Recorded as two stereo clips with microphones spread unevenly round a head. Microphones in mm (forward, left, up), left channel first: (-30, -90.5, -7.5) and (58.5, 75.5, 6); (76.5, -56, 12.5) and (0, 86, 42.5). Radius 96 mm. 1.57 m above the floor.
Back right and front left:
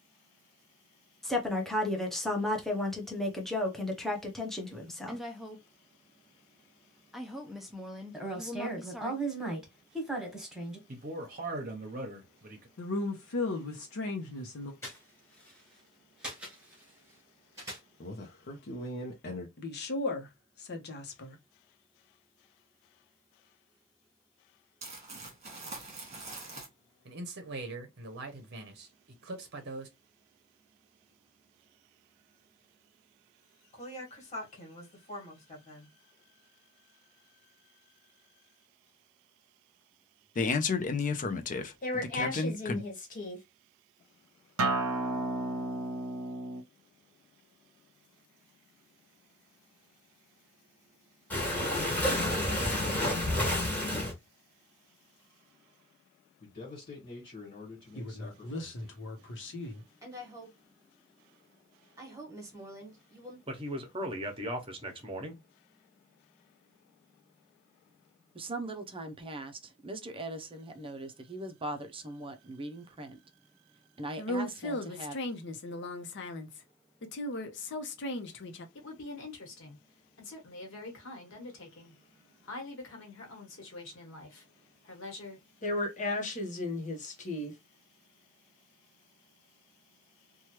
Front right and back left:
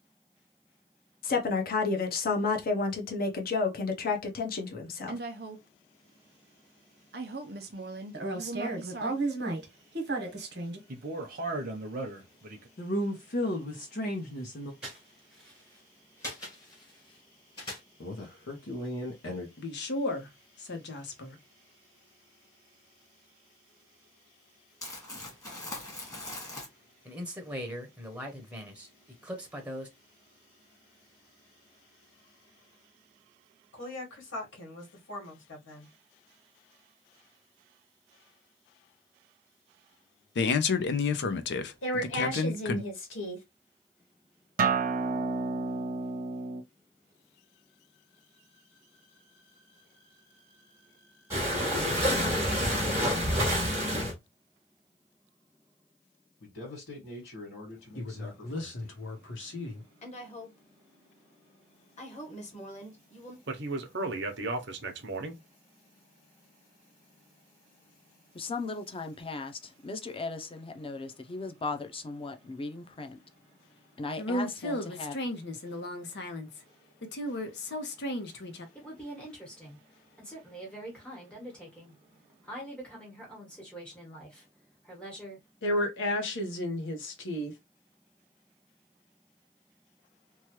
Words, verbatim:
Stepan Arkadyevitch saw Matvey wanted to make a joke and attract attention to himself. And I hope... I hope, Miss Moreland... The Earl stared with all his might. He thought it the strange... He bore hard on the rudder, but he could... The room filled with strangeness and the... Oh, the Herculean energy. Be sure, said Jasper. An instant later, and the light had vanished, eclipsed by those... Kolya Krasotkin was the foremost of them. They answered in the affirmative. There were the captain ashes could... in his teeth. We devastate nature in order to make sacrifices. He would not listen to our proceeding. And I hope... I hope, Miss Moreland, you will... But he was early at the office next morning. For some little time past, Mister Edison had noticed that he was bothered somewhat in reading print, and I the asked him to have... The room filled with strangeness in the long silence. The two were so strange to each other. It would be an interesting, and certainly a very kind undertaking, highly becoming her own situation in life, her leisure... There were ashes in his teeth.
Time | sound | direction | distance
1.2 | a woman speaking | 30° right | 0.6 m
5.1 | a woman speaking | 150° left | 0.5 m
8.1 | a woman speaking | 150° left | 1.1 m
10.9 | a man speaking | 100° left | 0.8 m
12.8 | a woman speaking | 100° right | 0.7 m
14.8 | footsteps | 170° left | 1.6 m
18.0 | a man speaking | 85° right | 0.7 m
19.6 | a woman speaking | 80° right | 0.9 m
24.8 | crumpling | 15° left | 1.3 m
27.1 | a man speaking | 45° left | 0.7 m
33.7 | a woman speaking | 60° right | 1.7 m
40.4 | a man speaking | 70° right | 0.6 m
41.8 | a woman speaking | 70° right | 1.4 m
44.6 | a guitar | 80° left | 0.7 m
51.3 | breathing | 160° left | 1.4 m
56.4 | a man speaking | 65° right | 1.8 m
58.0 | a man speaking | 90° right | 0.9 m
60.0 | a woman speaking | 10° right | 1.4 m
63.5 | a man speaking | 125° left | 0.7 m
68.3 | a woman speaking | straight ahead | 0.6 m
74.2 | a woman speaking | 90° right | 0.8 m
78.8 | a woman speaking | 150° right | 1.2 m
85.6 | a woman speaking | 65° right | 1.0 m